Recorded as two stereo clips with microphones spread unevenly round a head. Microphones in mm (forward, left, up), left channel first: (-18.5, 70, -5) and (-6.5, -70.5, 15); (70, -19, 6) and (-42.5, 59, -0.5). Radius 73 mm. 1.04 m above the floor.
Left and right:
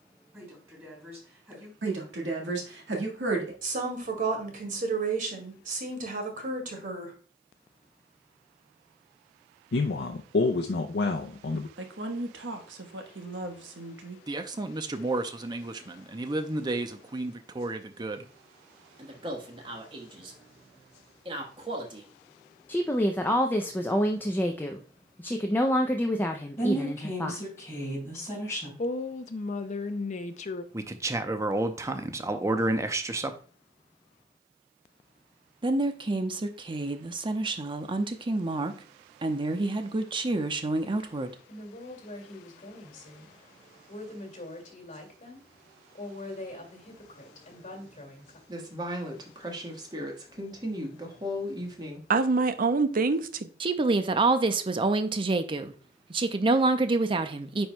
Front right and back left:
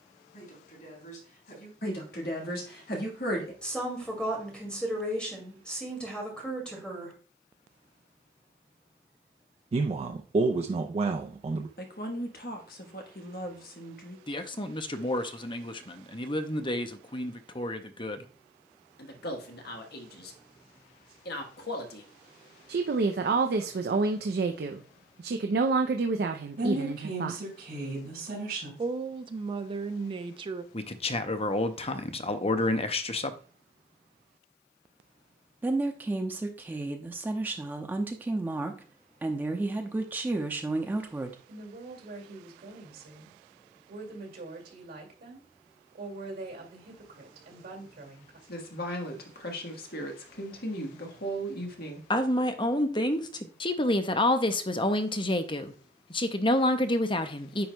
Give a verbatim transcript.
Hey, Doctor Danvers, have you, hey, Doctor Danvers, have you heard? Some forgotten consideration seemed to have occurred to her. Meanwhile, all was not well on the... Like one who talks of what he loves in dreams. The excellent Mister Morris was an Englishman, and he lived in the days of Queen Victoria the Good. And the gulf in our ages, in our quality. She believed that all this was owing to Jaegu, and she could no longer do without him, then even in her thoughts. Then there came Sir Kay, the seneschal. Old Mother Nature. We could chat over old times. I'll order an extra supper. Then there came Sir Kay, the seneschal, unto King Mark, and there he had good cheer showing outward. In the world where he was going, sir, were the majority like them, or were they of the hypocrite and bun-throwing kind? This violent depression of spirits continued the whole evening. Of my own things to... She believed that all this was owing to Jaegu, and she could no longer do without him, even...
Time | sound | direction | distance
0.3 | a woman speaking | 10° right | 4.5 m
1.8 | a woman speaking | 65° right | 1.7 m
3.6 | a woman speaking | 120° right | 2.0 m
9.7 | a man speaking | 100° left | 0.6 m
11.8 | a woman speaking | 70° right | 1.2 m
14.3 | a man speaking | 35° right | 0.5 m
19.0 | a man speaking | 25° right | 1.3 m
22.7 | a woman speaking | 170° left | 0.5 m
26.6 | a woman speaking | 165° left | 3.5 m
28.8 | a woman speaking | 100° left | 0.5 m
30.7 | a man speaking | 15° right | 0.6 m
35.6 | a woman speaking | 140° right | 0.8 m
41.5 | a woman speaking | 135° left | 2 m
48.5 | a woman speaking | 20° right | 1.4 m
52.1 | a woman speaking | 90° right | 0.6 m
53.6 | a woman speaking | 50° right | 0.5 m